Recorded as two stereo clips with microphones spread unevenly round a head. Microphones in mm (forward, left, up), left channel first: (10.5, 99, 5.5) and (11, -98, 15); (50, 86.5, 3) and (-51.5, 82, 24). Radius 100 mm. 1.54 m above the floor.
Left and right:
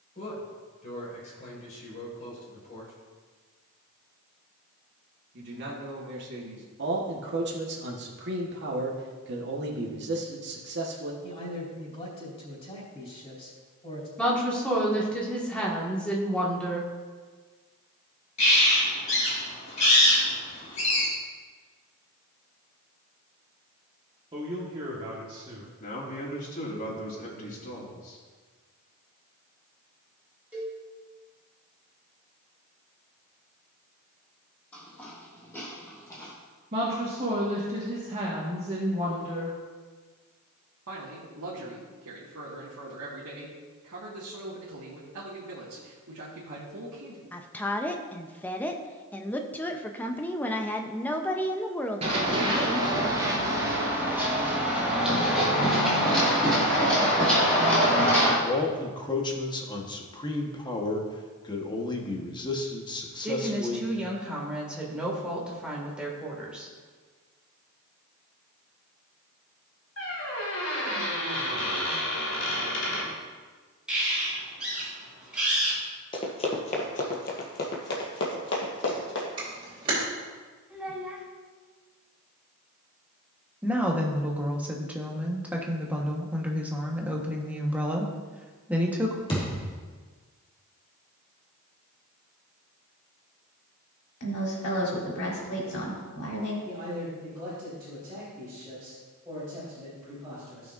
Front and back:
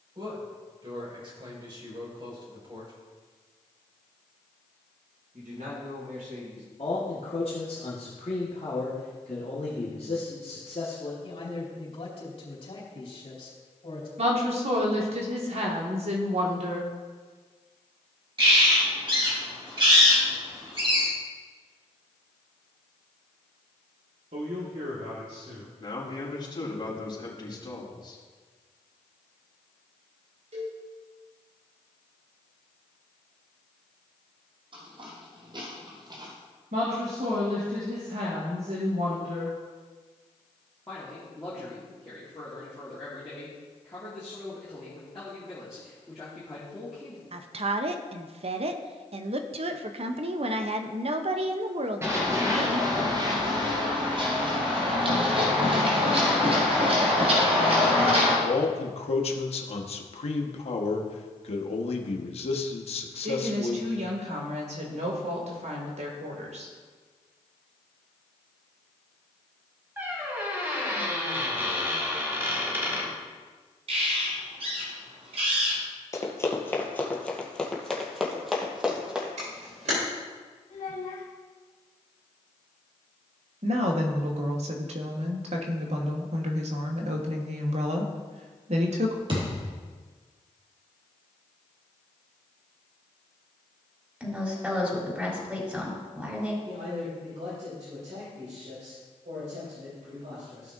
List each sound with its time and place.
0.1 s a man speaking: 145° left, 4.5 m
5.3 s a man speaking: 130° right, 2 m
6.8 s a man speaking: 55° right, 1.4 m
11.2 s a man speaking: 30° left, 4 m
14.2 s a woman speaking: 175° left, 1.8 m
18.4 s a bird: 145° left, 4.5 m
24.3 s a man speaking: 155° right, 1.5 m
25.8 s a man speaking: 40° left, 3.5 m
30.5 s a cowbell: 175° right, 4.5 m
34.7 s footsteps: 175° left, 3.5 m; by 36.3 s 165° left, 2.5 m
36.7 s a woman speaking: 150° right, 1.6 m
40.9 s a man speaking: 75° right, 1.8 m
47.3 s a woman speaking: 175° left, 0.7 m
52.0 s running footsteps: 130° right, 2.0 m; by 58.3 s 175° left, 5 m
58.4 s a man speaking: 20° left, 1.3 m
63.2 s a woman speaking: 175° right, 2 m
70.0 s a squeak: 115° left, 4 m
73.9 s a bird: 175° right, 4 m
76.1 s running footsteps: 50° left, 1.7 m; by 79.3 s 110° left, 2.5 m
79.4 s a camera shutter: 155° right, 3 m
80.7 s a child speaking: 5° right, 2.5 m
83.6 s a woman speaking: 175° right, 1.2 m
89.3 s a thud: 155° left, 4.5 m
94.2 s a woman speaking: 105° left, 3.5 m
96.7 s a man speaking: 170° right, 3.5 m